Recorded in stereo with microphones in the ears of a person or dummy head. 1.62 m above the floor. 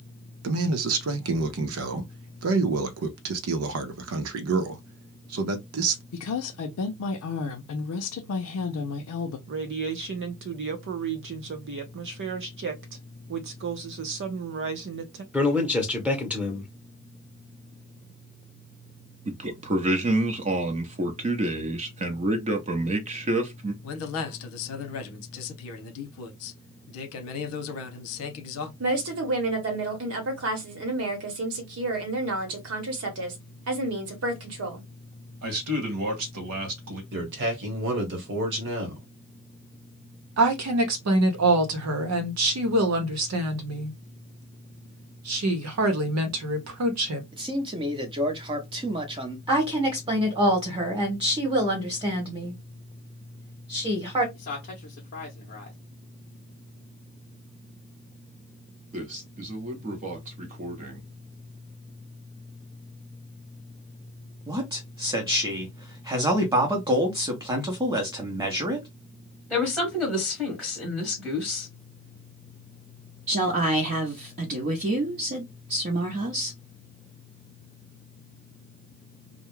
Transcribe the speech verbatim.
The man is a striking-looking fellow, very well equipped to steal the heart of a country girl, so that this... Because I bent my arm and rested my hand on my elbow. Radiation into the upper regions of the atmosphere is checked, which causes a sudden rise in the temperature. Colonel Winchester beckoned to him. We put provisions on for two days and rigged up a makeshift... When the last of the southern regiments disappeared in the deep woods, Dick and many of those around him sank exhausted. Most of the women of the middle and upper classes in America seem secure in their knowledge of contraceptives as a means of birth control. I stood and watched the last gleam. They're attacking one of the forts now. I can explain it all to her, and she will understand me. She hardly meant to reproach him. It seemed to me that George harped too much on... I can explain it all to her, and she will understand me. She hard... saw a touch of surprise in her eyes. This is a LibriVox recording. What, said she, has Ali Baba gold so plentiful as to measure it? There was something of the Sphinx in this goose. Shall I have ado with you, said Sir Marhaus.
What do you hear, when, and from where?
0.4 s a man speaking: 70° right (ahead or behind), 0.6 m
6.1 s a woman speaking: 80° left, 0.5 m
9.5 s a woman speaking: 55° right (ahead or behind), 0.5 m
15.3 s a man speaking: 5° right (ahead or behind), 0.9 m
19.2 s a man speaking: 35° right (ahead or behind), 0.6 m
23.8 s a man speaking: 75° left (ahead or behind), 0.8 m
28.8 s a woman speaking: 75° right (ahead or behind), 1.0 m
35.4 s a man speaking: 70° right (ahead or behind), 0.9 m
37.1 s a man speaking: 60° right (ahead or behind), 1.1 m
40.4 s a woman speaking: 75° right (ahead or behind), 0.7 m
47.3 s a man speaking: 25° right (ahead or behind), 0.7 m
49.5 s a woman speaking: 25° right (ahead or behind), 1.0 m
54.4 s a man speaking: 60° left (ahead or behind), 0.7 m
58.9 s a man speaking: 35° right (ahead or behind), 0.7 m
64.5 s a man speaking: 20° right (ahead or behind), 0.6 m
69.5 s a woman speaking: 5° right (ahead or behind), 1.1 m
73.3 s a woman speaking: 45° right (ahead or behind), 0.7 m